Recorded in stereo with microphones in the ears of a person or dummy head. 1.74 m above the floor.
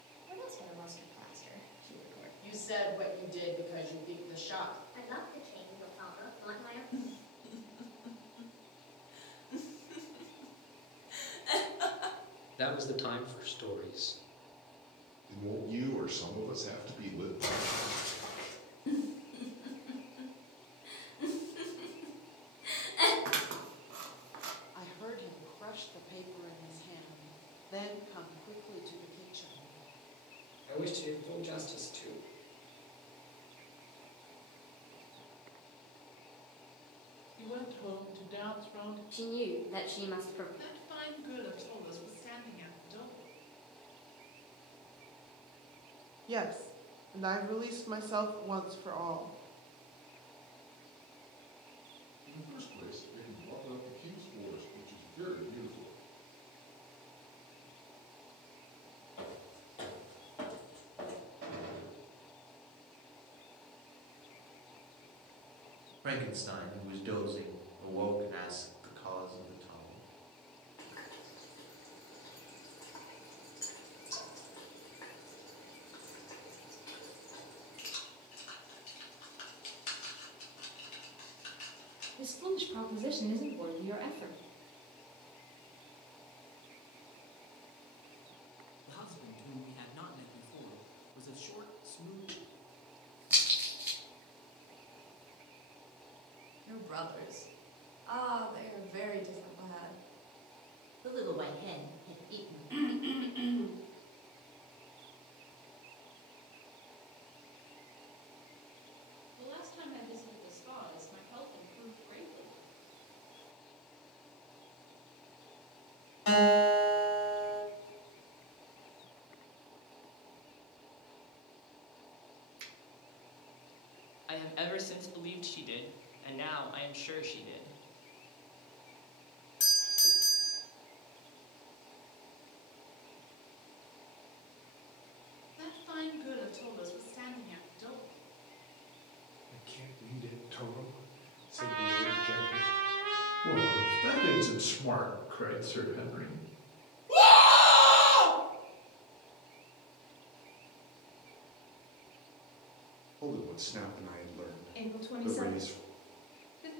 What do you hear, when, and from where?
0.3 s a woman speaking: 10° right (ahead or behind), 0.8 m
2.4 s a woman speaking: 70° left (ahead or behind), 2 m
4.9 s a man speaking: 70° left (ahead or behind), 1.5 m
6.9 s a giggle: 75° left (ahead or behind), 0.8 m
12.6 s a man speaking: 45° left (ahead or behind), 0.8 m
15.3 s a man speaking: 30° right (ahead or behind), 0.5 m
17.4 s an explosion: 35° left (ahead or behind), 1.0 m
18.9 s a giggle: 45° left (ahead or behind), 0.9 m
23.2 s scissors: 55° right (ahead or behind), 0.7 m
24.7 s a woman speaking: 15° left (ahead or behind), 0.7 m
30.7 s a man speaking: 35° left (ahead or behind), 2 m
37.4 s a woman speaking: 50° left (ahead or behind), 1.2 m
39.1 s a woman speaking: 10° left (ahead or behind), 0.9 m
40.6 s a woman speaking: 45° left (ahead or behind), 1.0 m
46.3 s a woman speaking: 25° right (ahead or behind), 0.5 m
52.3 s a man speaking: 40° right (ahead or behind), 2 m
59.2 s footsteps: 30° left (ahead or behind), 2.0 m; by 61.2 s 5° right (ahead or behind), 1.9 m
61.4 s a gunshot: 50° right (ahead or behind), 1.4 m
66.0 s a man speaking: 55° right (ahead or behind), 1.1 m
70.8 s a running tap: 15° left (ahead or behind), 0.7 m
77.8 s keys jangling: 40° left (ahead or behind), 1.3 m
82.2 s a woman speaking: 30° right (ahead or behind), 0.9 m
88.9 s a man speaking: 55° left (ahead or behind), 0.7 m
92.3 s a crack: 10° right (ahead or behind), 1.2 m
96.7 s a woman speaking: 70° right (ahead or behind), 1.2 m
101.0 s a woman speaking: 40° right (ahead or behind), 0.8 m
102.7 s throat clearing: 15° right (ahead or behind), 1.5 m
109.4 s a woman speaking: 35° right (ahead or behind), 1.8 m
116.3 s a guitar: 65° left (ahead or behind), 2 m
122.6 s a finger snap: 70° right (ahead or behind), 1.0 m
124.3 s a woman speaking: 75° left (ahead or behind), 0.7 m
129.6 s a doorbell: 40° left (ahead or behind), 0.6 m
135.6 s a woman speaking: 80° left, 1.6 m
139.5 s a man speaking: 10° left (ahead or behind), 0.6 m
141.6 s a trumpet: 40° right (ahead or behind), 0.6 m
143.4 s a man speaking: 50° left (ahead or behind), 1.0 m
147.1 s a scream: 35° left (ahead or behind), 1.8 m
153.2 s a man speaking: 20° right (ahead or behind), 0.9 m
154.8 s a woman speaking: 55° left (ahead or behind), 1.1 m